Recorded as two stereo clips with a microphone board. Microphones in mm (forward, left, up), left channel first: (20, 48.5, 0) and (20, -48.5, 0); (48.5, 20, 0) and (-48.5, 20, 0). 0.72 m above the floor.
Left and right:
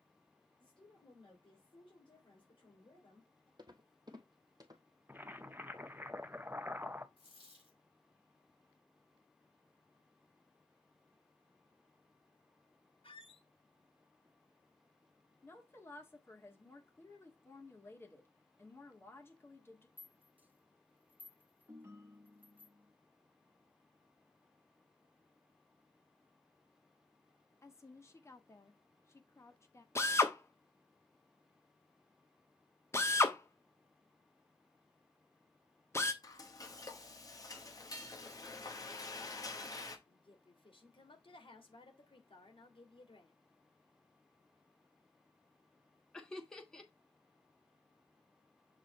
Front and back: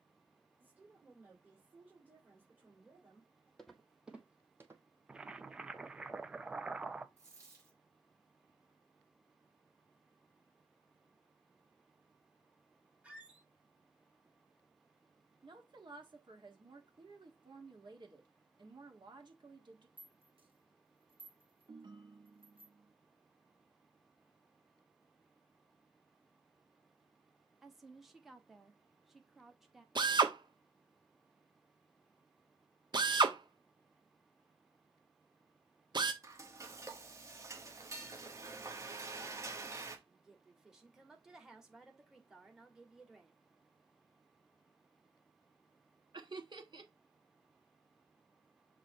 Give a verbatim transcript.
The student will note the essential difference between rhythm No philosopher has more clearly formulated it and more logically did. As soon as she got there, she crouched down. Get you fishing. Come up to the house right up the creek there, and I'll give you a drink.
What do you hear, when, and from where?
0.6 s a woman speaking: 110° left, 2.5 m
3.6 s footsteps: 85° right, 1.0 m; by 4.8 s 125° right, 1.2 m
5.1 s boiling: 115° right, 0.5 m
7.2 s a dropped coin: 120° left, 5 m
13.0 s a squeak: 105° left, 1.3 m
15.4 s a woman speaking: 150° left, 1.6 m
20.0 s a rattle: 160° right, 1.9 m
21.7 s a ringtone: 150° right, 0.6 m
27.6 s a woman speaking: 95° left, 1.0 m
29.9 s a drill: 150° left, 1.0 m
36.2 s frying: 130° left, 1.3 m
40.1 s a woman speaking: 95° left, 1.6 m
46.1 s laughter: 170° left, 1.3 m